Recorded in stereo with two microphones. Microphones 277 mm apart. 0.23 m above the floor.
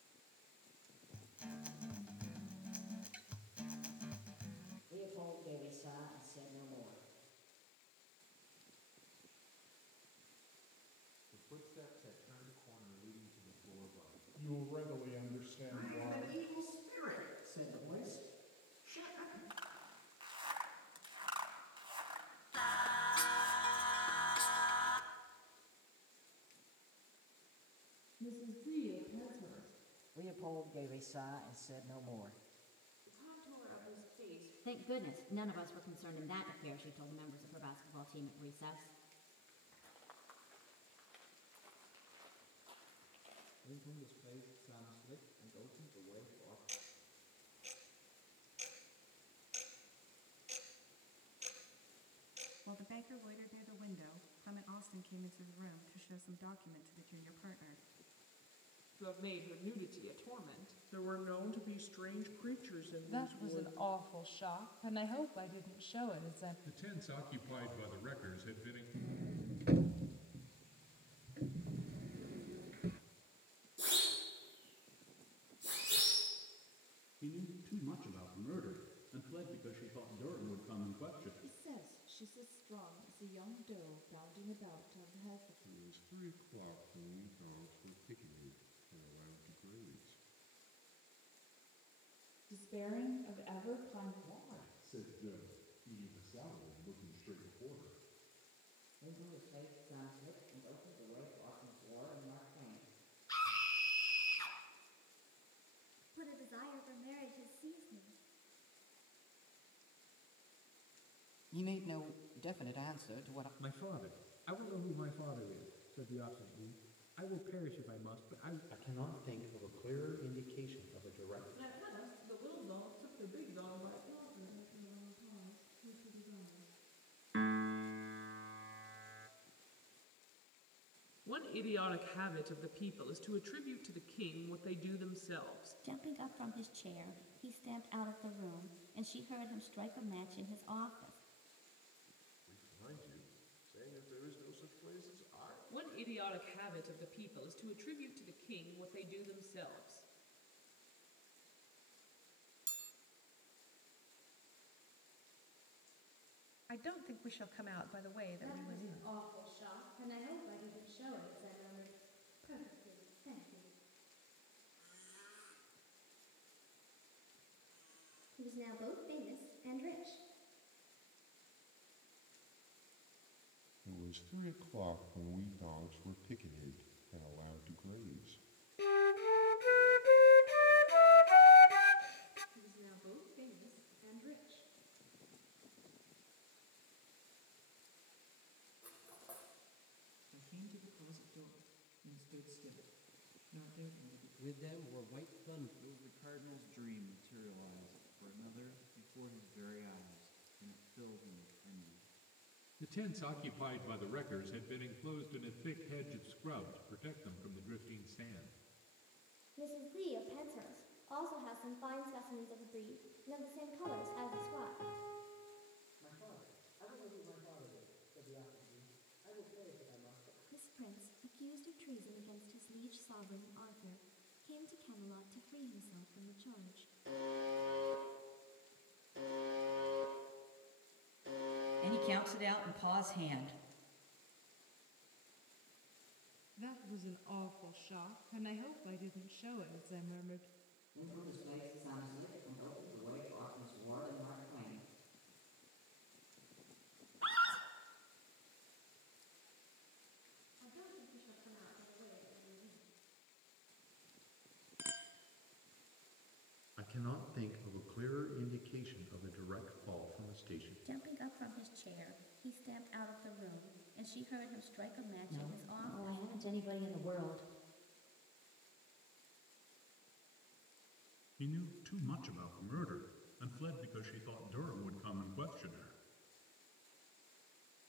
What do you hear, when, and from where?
1.1 s a guitar: 5° right (ahead or behind), 0.8 m
4.9 s a man speaking: 25° right (ahead or behind), 7.5 m
11.3 s a man speaking: 5° right (ahead or behind), 6.5 m
14.4 s a man speaking: 25° left (ahead or behind), 6.5 m
15.7 s a man speaking: 75° right (ahead or behind), 9.5 m
19.5 s a zipper: 20° right (ahead or behind), 2 m
22.5 s singing: 15° left (ahead or behind), 2.5 m
28.2 s a woman speaking: 35° left (ahead or behind), 6 m
30.1 s a man speaking: 10° right (ahead or behind), 1.3 m
33.1 s a woman speaking: 80° right, 7.5 m
34.6 s a woman speaking: 55° left (ahead or behind), 1.7 m
39.5 s footsteps: 10° left (ahead or behind), 7.5 m; by 43.5 s 25° right (ahead or behind), 6 m
43.6 s a man speaking: 20° left (ahead or behind), 4 m
46.7 s ticking: 25° right (ahead or behind), 2.5 m
52.7 s a woman speaking: 50° right (ahead or behind), 1.5 m
59.0 s a woman speaking: 15° left (ahead or behind), 2.5 m
60.9 s a woman speaking: 60° left (ahead or behind), 3 m
63.1 s a woman speaking: 20° left (ahead or behind), 1.3 m
66.7 s a man speaking: 45° left (ahead or behind), 4 m
68.9 s a sliding door: 35° right (ahead or behind), 0.6 m
73.8 s a siren: 40° right (ahead or behind), 9.5 m
77.2 s a man speaking: 5° left (ahead or behind), 3.5 m
81.4 s a woman speaking: 25° right (ahead or behind), 3 m
85.6 s a man speaking: 40° right (ahead or behind), 2.5 m
92.5 s a woman speaking: 20° left (ahead or behind), 6 m
94.2 s a man speaking: 10° left (ahead or behind), 7 m
99.0 s a man speaking: 35° right (ahead or behind), 6 m
103.3 s a scream: 15° left (ahead or behind), 4 m
106.1 s a woman speaking: 35° right (ahead or behind), 3 m
111.5 s a man speaking: 20° left (ahead or behind), 1.6 m
113.6 s a man speaking: 45° left (ahead or behind), 2.5 m
118.7 s a man speaking: 30° left (ahead or behind), 5.5 m
121.5 s a woman speaking: 50° right (ahead or behind), 7 m
124.1 s a woman speaking: 60° right (ahead or behind), 4.5 m
127.3 s a piano: 45° right (ahead or behind), 1.5 m
131.3 s a woman speaking: 60° left (ahead or behind), 2.5 m
135.8 s a woman speaking: 25° right (ahead or behind), 1.7 m
142.5 s a man speaking: 45° left (ahead or behind), 3.5 m
145.7 s a woman speaking: 35° left (ahead or behind), 2.5 m
152.7 s a chime: 40° right (ahead or behind), 0.7 m
156.7 s a woman speaking: 40° left (ahead or behind), 1.2 m
158.4 s a woman speaking: 35° right (ahead or behind), 7.5 m
164.8 s a squeak: 60° right (ahead or behind), 5.5 m
168.4 s a woman speaking: 40° right (ahead or behind), 6 m
173.8 s a man speaking: 25° right (ahead or behind), 1.3 m
178.8 s a flute: 40° left (ahead or behind), 0.5 m
182.6 s a woman speaking: 70° right (ahead or behind), 4.5 m
188.8 s cutlery clinking: 5° right (ahead or behind), 7 m
190.3 s a man speaking: 70° right (ahead or behind), 4 m
194.4 s a man speaking: 30° left (ahead or behind), 2.5 m
195.8 s a man speaking: 40° right (ahead or behind), 2.5 m
202.8 s a man speaking: 50° left (ahead or behind), 2.5 m
209.6 s a woman speaking: centre (ahead or behind), 5.5 m
213.8 s a piano: 10° left (ahead or behind), 7 m
216.0 s a man speaking: 15° left (ahead or behind), 9.5 m
220.5 s a woman speaking: 50° left (ahead or behind), 2 m
227.1 s a buzzer: 45° right (ahead or behind), 5.5 m
231.8 s a man speaking: 35° right (ahead or behind), 2.5 m
236.6 s a woman speaking: 30° right (ahead or behind), 2.0 m
240.9 s a man speaking: 80° right, 7.5 m
247.2 s a scream: 50° right (ahead or behind), 2.5 m
250.6 s a woman speaking: 60° right (ahead or behind), 8 m
254.8 s a clink: 10° right (ahead or behind), 1.4 m
256.8 s a man speaking: 55° right (ahead or behind), 3.5 m
260.9 s a woman speaking: 40° right (ahead or behind), 2 m
265.3 s a woman speaking: 15° left (ahead or behind), 4.5 m
271.4 s a man speaking: 55° left (ahead or behind), 3 m